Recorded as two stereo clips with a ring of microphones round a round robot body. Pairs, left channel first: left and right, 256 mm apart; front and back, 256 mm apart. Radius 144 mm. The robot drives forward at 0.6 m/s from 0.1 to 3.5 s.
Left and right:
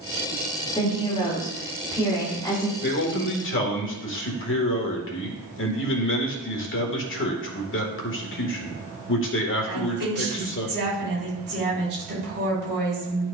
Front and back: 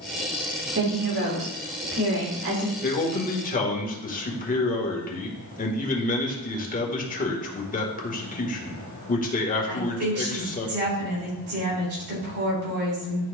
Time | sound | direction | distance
0.8 | a woman speaking | 155° left | 2 m
2.8 | a man speaking | 45° left | 2 m
9.7 | a woman speaking | 145° right | 4 m